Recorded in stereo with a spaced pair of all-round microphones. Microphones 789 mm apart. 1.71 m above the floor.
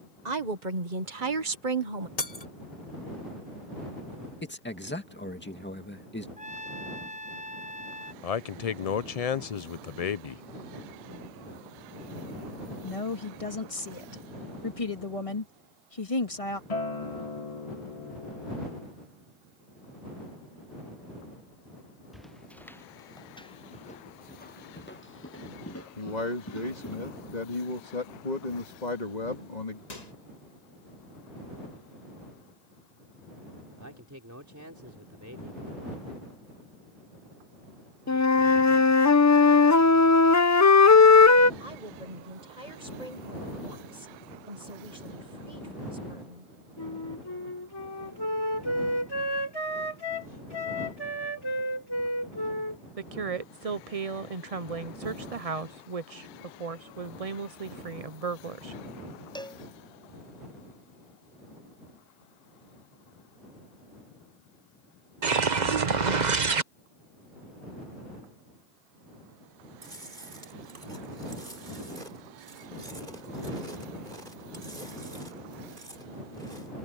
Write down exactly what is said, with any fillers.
I will bring the entire spring home. Its exact origin, however, is... I can take no chances with the baby. No, he doesn't see it, repeated the woman. He thinks I... Wires J. Smith that he will set foot in the spider web on the... I can take no chances with the baby. I will bring the entire spring home at once, and so we shall be freed from this burden. The curate, still pale and trembling, searched the house, which, of course, was blamelessly free of burglars.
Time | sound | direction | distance
0.2 | a woman speaking | 60° right (ahead or behind) | ?
2.2 | breaking glass | 50° left (ahead or behind) | ?
4.4 | a man speaking | 15° left (ahead or behind) | ?
6.4 | a trumpet | 10° right (ahead or behind) | ?
8.2 | a man speaking | 50° left (ahead or behind) | ?
12.8 | a woman speaking | 45° left (ahead or behind) | ?
16.7 | a guitar | 50° left (ahead or behind) | ?
22.1 | footsteps | centre (ahead or behind) | ?
26.0 | a man speaking | 60° left (ahead or behind) | ?
29.9 | a microwave | 55° left (ahead or behind) | ?
33.8 | a man speaking | 20° right (ahead or behind) | ?
38.1 | a flute | 25° left (ahead or behind) | ?
41.6 | a woman speaking | 60° right (ahead or behind) | ?
46.8 | a flute | 30° left (ahead or behind) | ?
53.0 | a woman speaking | 50° right (ahead or behind) | ?
59.4 | a cowbell | 5° left (ahead or behind) | ?
65.2 | a whoosh | 65° right (ahead or behind) | ?
69.8 | chewing | 80° right | ?